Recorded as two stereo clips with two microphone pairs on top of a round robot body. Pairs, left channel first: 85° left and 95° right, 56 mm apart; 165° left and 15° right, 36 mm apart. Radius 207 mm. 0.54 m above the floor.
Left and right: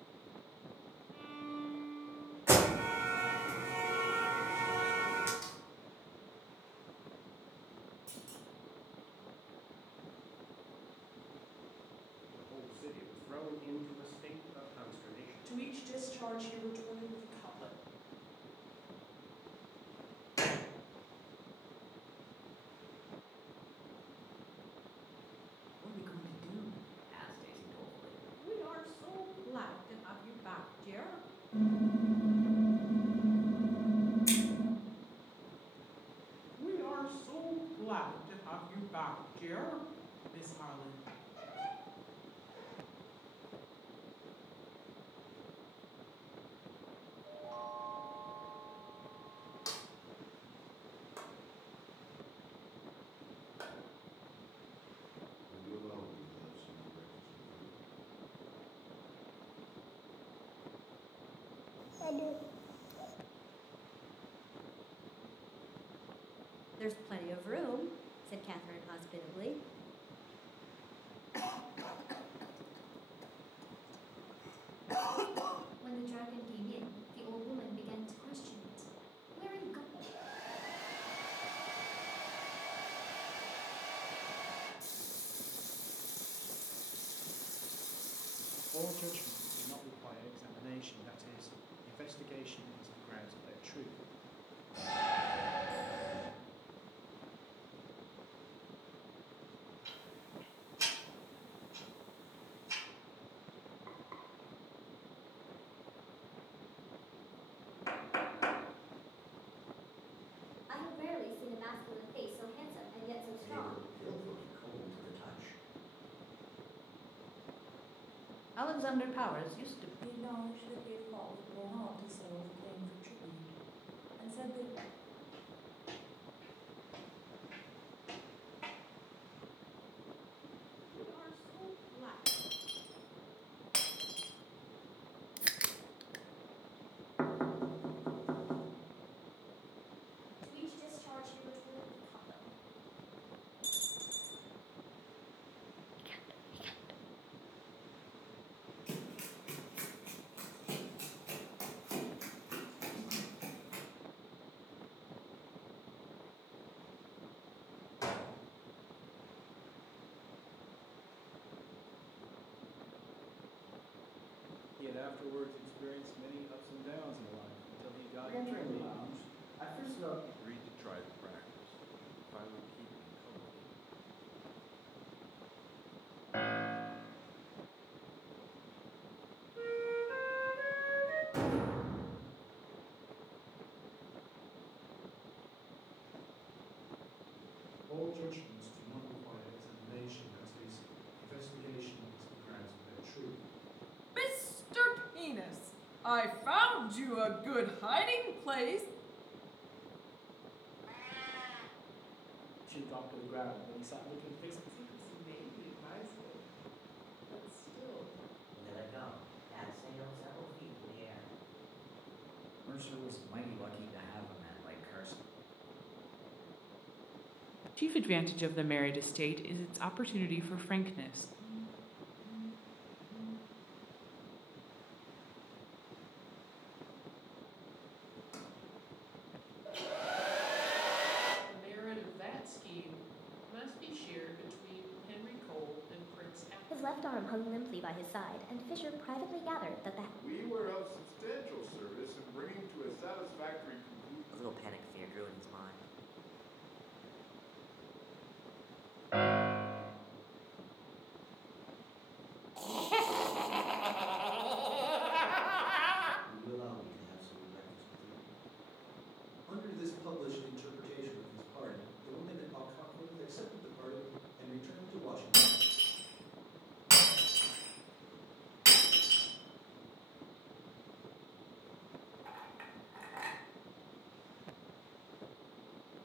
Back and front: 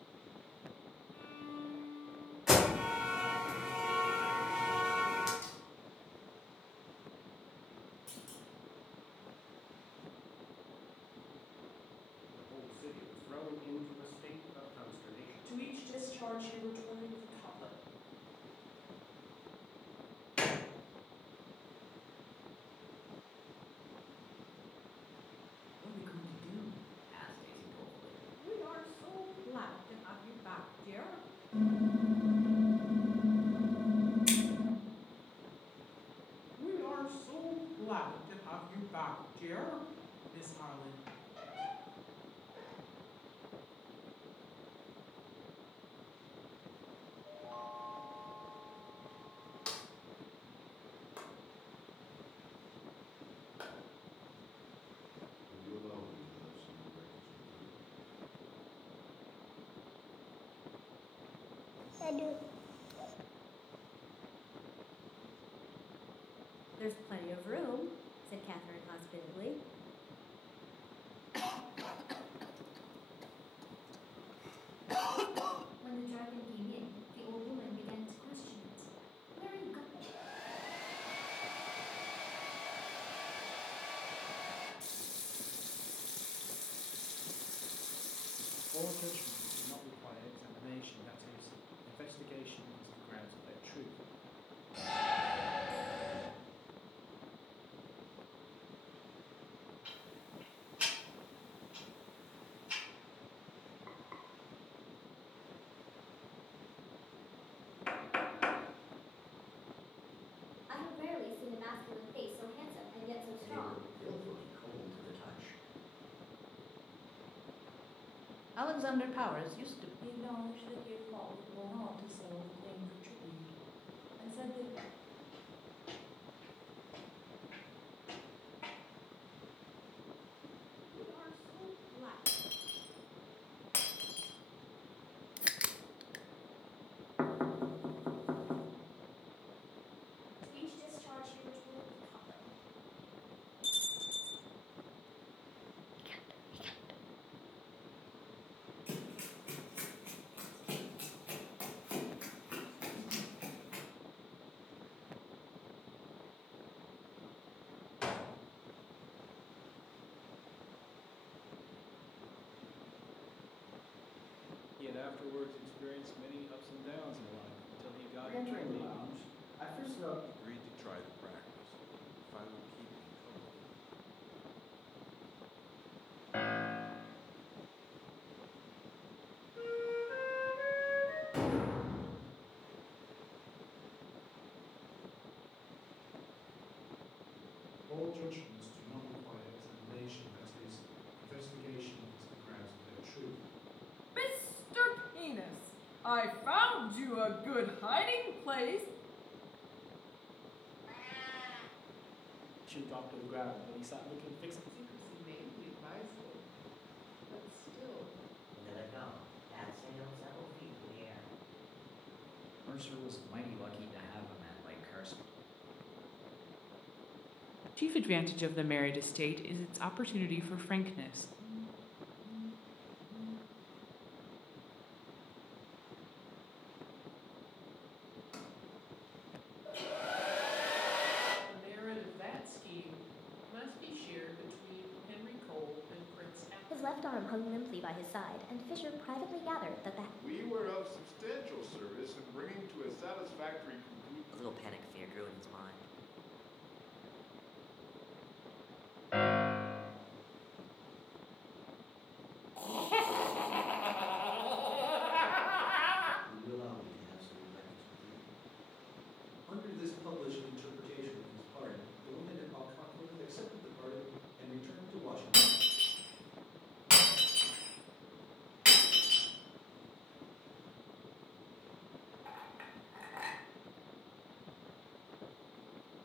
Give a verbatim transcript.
To each discharge he retorted with a couplet. What are we going to do? asked Daisy dolefully. We are so glad to have you back, dear. We are so glad to have you back, dear, Miss Harlan. There's plenty of room, said Catherine hospitably. When the dragon came in, the old woman began to question it. Where are you going? All judgments do not require examination, that is, investigation is the grounds of their truth. Alexander Powers used to be acknowledged that he had fought with Rohan to settle the claim for tribute, and said that we are so glad. To each discharge he retorted with a couplet. He had afterwards experienced many ups and downs in life until he got entering the lounge. I first of all agreed to try the practice if I would keep in company. All judgments do not require examination, that is, investigation is the grounds of their truth. Mister Penis, I found you a good hiding place. She dropped to the ground when he sat looking fixed. Secrecy may be advisable, but still. Let it go. That sailed several feet in the air. Mercer was mighty lucky to have a man like Carson. Chief advantage of the married estate is its opportunity for frankness. Hung limply by his side, and Fisher privately gathered that that we were of substantial service in bringing to a satisfactory conclusion. A little panic fear grew in his mind. Will you allow me to have some records with you? Under this published interpretation of his pardon, the women in Algonquin accepted the pardon and returned to Washington.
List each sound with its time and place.
1.1 s a violin: 160° right, 1.7 m
2.5 s an alarm: 90° right, 2.5 m
5.4 s a snare drum: 170° left, 3 m
8.1 s a clunk: 100° right, 3 m
12.4 s a man speaking: 160° right, 0.9 m
15.4 s a woman speaking: 170° left, 2 m
20.4 s a gunshot: 100° left, 1.0 m
25.8 s a man speaking: 160° right, 1.3 m
28.4 s a woman speaking: 165° left, 1.2 m
31.5 s typing on a keyboard: 70° left, 2.5 m
34.3 s scissors: 55° left, 1.7 m
36.6 s a woman speaking: 145° left, 1.8 m
41.1 s a squeak: 55° left, 1.7 m
47.2 s a chime: 70° right, 0.5 m
49.7 s a snare drum: 100° left, 0.5 m
51.2 s chopping: 65° right, 2.5 m
55.5 s a man speaking: 95° right, 4 m
61.8 s a child speaking: 85° left, 0.6 m
66.8 s a woman speaking: 165° left, 1.0 m
71.3 s a cough: 70° left, 0.8 m
75.8 s a woman speaking: 170° left, 1.6 m
79.9 s a hair dryer: 100° right, 3 m
84.8 s a running tap: 85° left, 1.4 m
88.7 s a man speaking: 165° right, 1.0 m
94.7 s a shout: 80° left, 2.5 m
99.8 s ticking: 75° right, 3 m
103.9 s frying: 65° right, 0.5 m
107.9 s knocking: 100° left, 0.9 m
110.7 s a woman speaking: 45° right, 3 m
113.4 s a man speaking: 80° right, 3 m
118.6 s a woman speaking: 20° left, 1.1 m
120.0 s a woman speaking: 65° right, 1.8 m
124.8 s footsteps: 100° right, 1.1 m; by 128.8 s 170° left, 2.5 m
130.9 s a woman speaking: 10° left, 1.6 m
132.3 s breaking glass: 160° left, 0.9 m
135.4 s a crack: 45° right, 0.6 m
137.2 s knocking: 5° left, 0.9 m
140.4 s a woman speaking: 95° right, 3 m
143.6 s a bell: 45° right, 4 m
146.0 s whispering: 50° right, 0.8 m
148.9 s running footsteps: 10° left, 0.9 m; by 153.8 s 80° right, 3 m
152.9 s a snare drum: 160° left, 2.5 m
158.0 s a gunshot: 95° left, 0.9 m
164.8 s a man speaking: 115° right, 0.9 m
168.2 s a man speaking: 110° right, 3 m
170.2 s a man speaking: 115° right, 1.0 m
176.3 s a piano: 125° left, 0.7 m
179.6 s a flute: 155° right, 1.4 m
181.3 s an explosion: 100° right, 1.8 m
187.9 s a man speaking: 105° right, 2.5 m
194.2 s a shout: 175° left, 0.7 m
200.9 s a cat meowing: 150° right, 0.5 m
202.7 s a man speaking: 60° left, 1.5 m
204.7 s a woman speaking: 30° left, 1.6 m
208.6 s a man speaking: 60° right, 2.5 m
212.7 s a man speaking: 80° right, 1.2 m
217.8 s a woman speaking: 140° left, 0.7 m
221.4 s a phone buzzing: 25° left, 1.2 m
228.3 s a sliding door: 105° left, 1.7 m
229.7 s a hair dryer: 165° right, 1.6 m
231.4 s a woman speaking: 30° right, 2.5 m
236.7 s a woman speaking: 135° left, 0.9 m
240.2 s a man speaking: 50° left, 1.3 m
244.3 s a man speaking: 110° right, 0.9 m
249.1 s a piano: 135° right, 2 m
252.6 s laughter: 170° left, 1.3 m
256.3 s a man speaking: 125° right, 2.5 m
259.5 s a man speaking: 80° right, 3 m
265.3 s breaking glass: 80° right, 3.5 m
272.2 s a clink: 45° right, 1.9 m